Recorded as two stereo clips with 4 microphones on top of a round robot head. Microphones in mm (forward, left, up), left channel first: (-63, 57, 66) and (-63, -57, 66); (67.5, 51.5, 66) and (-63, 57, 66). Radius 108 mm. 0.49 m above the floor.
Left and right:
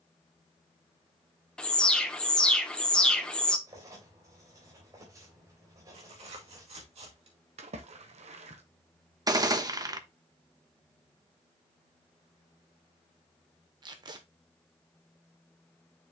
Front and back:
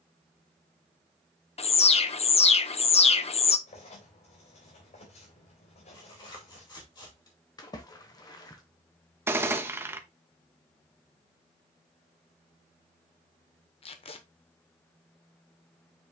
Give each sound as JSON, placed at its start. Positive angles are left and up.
{"t": 1.6, "sound": "an alarm", "azimuth_deg": 10, "distance_m": 0.8}
{"t": 3.7, "sound": "writing", "azimuth_deg": -30, "distance_m": 3.0}
{"t": 5.9, "sound": "tearing paper", "azimuth_deg": -60, "distance_m": 2.0}
{"t": 7.6, "sound": "a splash", "azimuth_deg": -65, "distance_m": 1.1}
{"t": 9.3, "sound": "a gunshot", "azimuth_deg": -120, "distance_m": 1.1}
{"t": 13.8, "sound": "tape being pulled", "azimuth_deg": -40, "distance_m": 0.9}